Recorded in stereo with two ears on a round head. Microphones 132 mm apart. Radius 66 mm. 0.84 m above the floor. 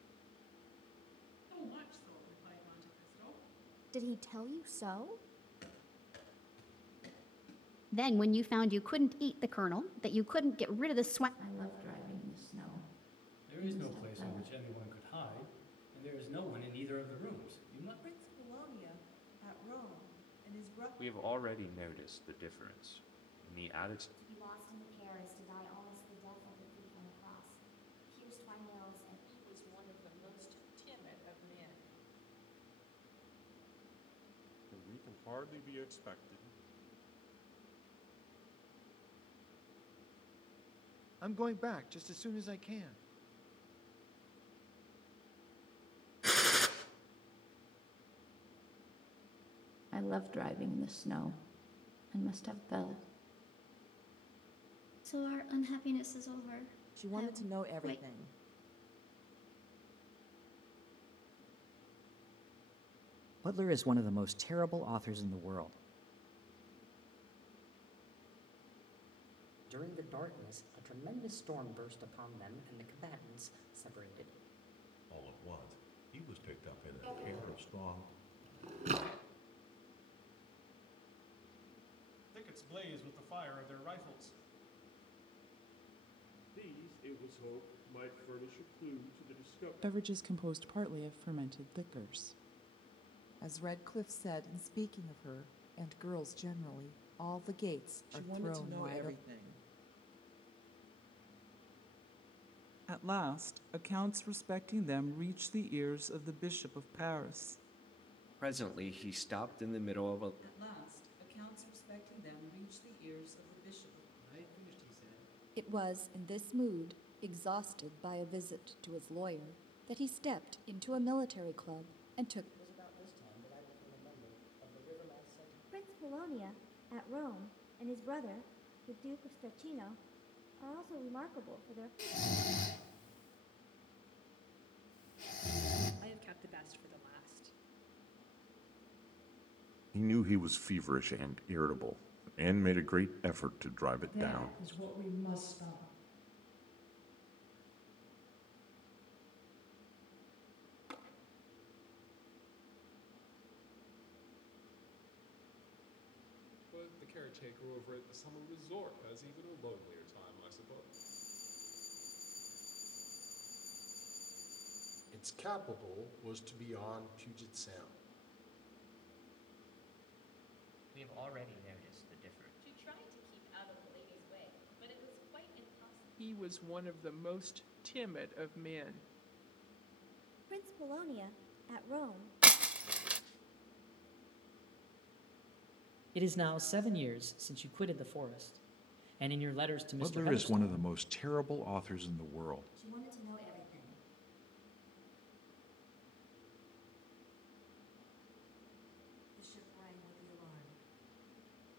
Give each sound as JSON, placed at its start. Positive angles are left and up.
{"t": 1.5, "sound": "a woman speaking", "side_deg": 80, "distance_m": 7.5}
{"t": 3.9, "sound": "a woman speaking", "side_deg": -20, "distance_m": 0.8}
{"t": 5.6, "sound": "running footsteps", "side_deg": 80, "distance_m": 7.5}
{"t": 7.9, "sound": "a woman speaking", "side_deg": 5, "distance_m": 0.7}
{"t": 11.4, "sound": "a woman speaking", "side_deg": -5, "distance_m": 7.5}
{"t": 13.5, "sound": "a man speaking", "side_deg": 60, "distance_m": 5.0}
{"t": 18.0, "sound": "a woman speaking", "side_deg": 65, "distance_m": 4.5}
{"t": 21.0, "sound": "a man speaking", "side_deg": 30, "distance_m": 1.4}
{"t": 24.2, "sound": "a woman speaking", "side_deg": 40, "distance_m": 7.5}
{"t": 29.3, "sound": "a woman speaking", "side_deg": 40, "distance_m": 5.0}
{"t": 34.7, "sound": "a man speaking", "side_deg": 20, "distance_m": 1.2}
{"t": 41.2, "sound": "a man speaking", "side_deg": -5, "distance_m": 0.6}
{"t": 46.2, "sound": "a gunshot", "side_deg": 0, "distance_m": 1.8}
{"t": 49.9, "sound": "a woman speaking", "side_deg": -5, "distance_m": 1.3}
{"t": 55.0, "sound": "a woman speaking", "side_deg": 50, "distance_m": 2.0}
{"t": 57.0, "sound": "a woman speaking", "side_deg": -20, "distance_m": 0.6}
{"t": 63.4, "sound": "a man speaking", "side_deg": -20, "distance_m": 0.6}
{"t": 69.7, "sound": "a man speaking", "side_deg": -35, "distance_m": 2.5}
{"t": 75.1, "sound": "a man speaking", "side_deg": 50, "distance_m": 2.5}
{"t": 77.0, "sound": "a drawer", "side_deg": -50, "distance_m": 4.0}
{"t": 82.3, "sound": "a man speaking", "side_deg": 0, "distance_m": 5.0}
{"t": 86.5, "sound": "a man speaking", "side_deg": 65, "distance_m": 1.9}
{"t": 89.8, "sound": "a woman speaking", "side_deg": -30, "distance_m": 0.5}
{"t": 93.4, "sound": "a woman speaking", "side_deg": 25, "distance_m": 0.6}
{"t": 98.1, "sound": "a woman speaking", "side_deg": -65, "distance_m": 1.2}
{"t": 102.9, "sound": "a woman speaking", "side_deg": -15, "distance_m": 0.7}
{"t": 108.4, "sound": "a man speaking", "side_deg": 0, "distance_m": 1.4}
{"t": 110.4, "sound": "a woman speaking", "side_deg": 80, "distance_m": 5.0}
{"t": 114.2, "sound": "a man speaking", "side_deg": 0, "distance_m": 8.0}
{"t": 115.6, "sound": "a woman speaking", "side_deg": -35, "distance_m": 0.8}
{"t": 122.5, "sound": "a man speaking", "side_deg": 35, "distance_m": 4.5}
{"t": 125.7, "sound": "a woman speaking", "side_deg": -5, "distance_m": 1.3}
{"t": 132.0, "sound": "snoring", "side_deg": 55, "distance_m": 2.0}
{"t": 136.0, "sound": "a woman speaking", "side_deg": -60, "distance_m": 1.6}
{"t": 139.9, "sound": "a man speaking", "side_deg": -20, "distance_m": 0.7}
{"t": 144.1, "sound": "a woman speaking", "side_deg": 75, "distance_m": 4.5}
{"t": 150.9, "sound": "tapping", "side_deg": -5, "distance_m": 5.0}
{"t": 156.7, "sound": "a man speaking", "side_deg": 60, "distance_m": 3.0}
{"t": 160.9, "sound": "a bell", "side_deg": 65, "distance_m": 5.0}
{"t": 165.1, "sound": "a man speaking", "side_deg": 0, "distance_m": 2.5}
{"t": 170.9, "sound": "a man speaking", "side_deg": -5, "distance_m": 4.0}
{"t": 172.6, "sound": "a woman speaking", "side_deg": 60, "distance_m": 6.0}
{"t": 176.2, "sound": "a woman speaking", "side_deg": -10, "distance_m": 0.7}
{"t": 180.5, "sound": "a woman speaking", "side_deg": -45, "distance_m": 1.1}
{"t": 182.4, "sound": "breaking glass", "side_deg": -10, "distance_m": 0.9}
{"t": 186.2, "sound": "a man speaking", "side_deg": -40, "distance_m": 1.3}
{"t": 190.0, "sound": "a man speaking", "side_deg": 5, "distance_m": 0.8}
{"t": 192.8, "sound": "a woman speaking", "side_deg": 75, "distance_m": 8.0}
{"t": 199.4, "sound": "a woman speaking", "side_deg": 15, "distance_m": 8.0}